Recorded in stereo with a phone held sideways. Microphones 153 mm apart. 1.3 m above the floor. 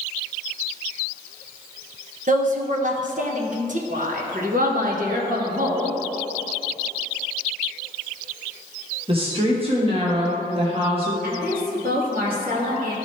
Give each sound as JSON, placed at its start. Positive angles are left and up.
{"t": 2.3, "sound": "a woman speaking", "side_deg": -55, "distance_m": 0.9}
{"t": 3.9, "sound": "a woman speaking", "side_deg": -60, "distance_m": 1.6}
{"t": 9.1, "sound": "a woman speaking", "side_deg": -35, "distance_m": 1.2}
{"t": 11.2, "sound": "a woman speaking", "side_deg": -65, "distance_m": 2.0}